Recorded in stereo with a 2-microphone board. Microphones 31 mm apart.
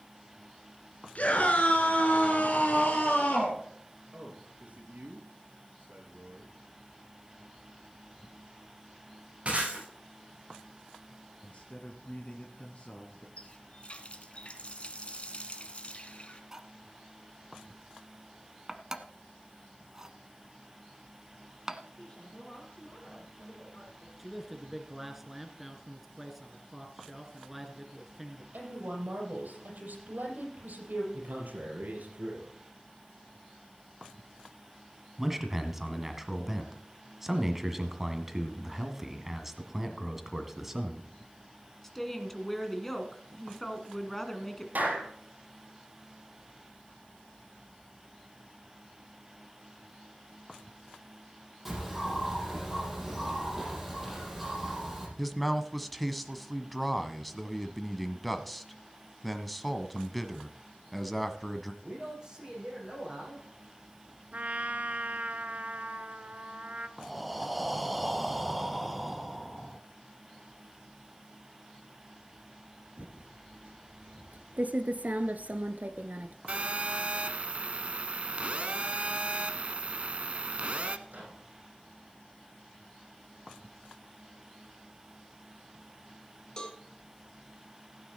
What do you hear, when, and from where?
1.1 s a scream: 50° left (ahead or behind), 2 m; by 3.6 s 70° left (ahead or behind), 4 m
4.1 s a man speaking: 60° right (ahead or behind), 3.5 m
9.4 s breaking glass: 45° right (ahead or behind), 9.5 m
11.4 s a man speaking: 45° left (ahead or behind), 1.5 m
13.4 s a running tap: 45° left (ahead or behind), 1.3 m
16.5 s cutlery clinking: 15° right (ahead or behind), 1.0 m
22.0 s a woman speaking: 40° left (ahead or behind), 5 m
24.2 s a man speaking: 5° right (ahead or behind), 2 m
28.5 s a woman speaking: 75° right (ahead or behind), 5.5 m
31.1 s a man speaking: 75° right (ahead or behind), 4.5 m
35.2 s a man speaking: 10° right (ahead or behind), 1.6 m
41.8 s a woman speaking: 10° left (ahead or behind), 2 m
44.8 s a clap: 70° right (ahead or behind), 5 m
51.6 s a bird: 5° right (ahead or behind), 6 m
55.2 s a man speaking: 5° left (ahead or behind), 1.0 m
61.8 s a man speaking: 25° right (ahead or behind), 7.5 m
64.3 s a trumpet: 55° right (ahead or behind), 0.7 m
67.0 s breathing: centre (ahead or behind), 0.9 m
73.0 s typing on a keyboard: 65° right (ahead or behind), 1.2 m
76.5 s a phone buzzing: 45° right (ahead or behind), 0.9 m
81.1 s a microwave: 70° right (ahead or behind), 7.5 m
86.6 s a cowbell: 30° left (ahead or behind), 1.7 m